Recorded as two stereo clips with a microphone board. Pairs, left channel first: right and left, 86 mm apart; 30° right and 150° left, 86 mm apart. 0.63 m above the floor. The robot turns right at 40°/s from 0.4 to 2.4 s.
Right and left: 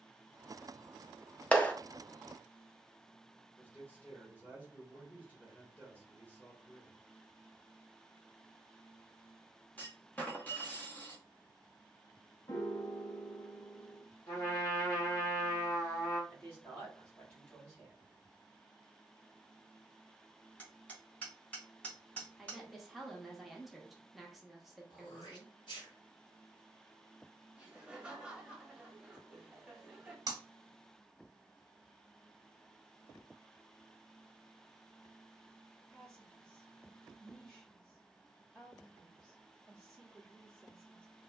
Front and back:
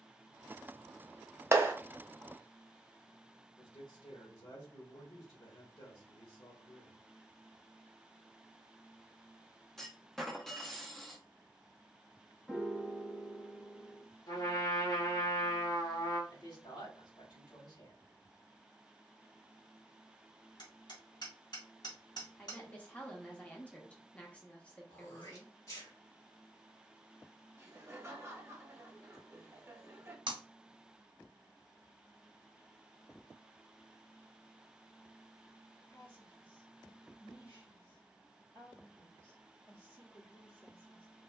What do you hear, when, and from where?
1.5 s a clap: 165° right, 0.6 m; by 1.7 s 155° right, 0.6 m
3.6 s a man speaking: 25° right, 1.2 m
9.8 s a clunk: 105° right, 0.7 m
12.5 s a piano: 115° right, 0.7 m
14.3 s a trumpet: 45° right, 1.5 m
16.3 s a man speaking: 25° right, 2.0 m
20.6 s hammering: 25° right, 1.4 m
22.4 s a woman speaking: 5° left, 0.7 m
24.9 s throat clearing: 70° right, 1.4 m
27.6 s laughter: 155° left, 1.0 m
30.3 s breaking glass: 130° left, 0.7 m
35.9 s a woman speaking: 20° right, 2 m